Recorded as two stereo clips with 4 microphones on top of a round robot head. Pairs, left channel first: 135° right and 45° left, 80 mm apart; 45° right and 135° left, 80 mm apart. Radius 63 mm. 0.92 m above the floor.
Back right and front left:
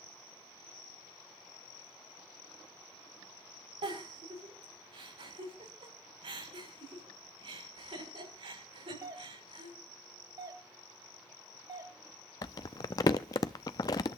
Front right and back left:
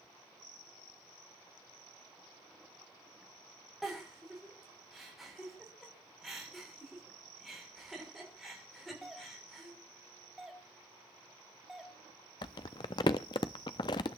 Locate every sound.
3.8 s a giggle: 45° left, 6.5 m
9.0 s a doorbell: 45° left, 2.0 m
12.4 s crumpling: 85° right, 0.6 m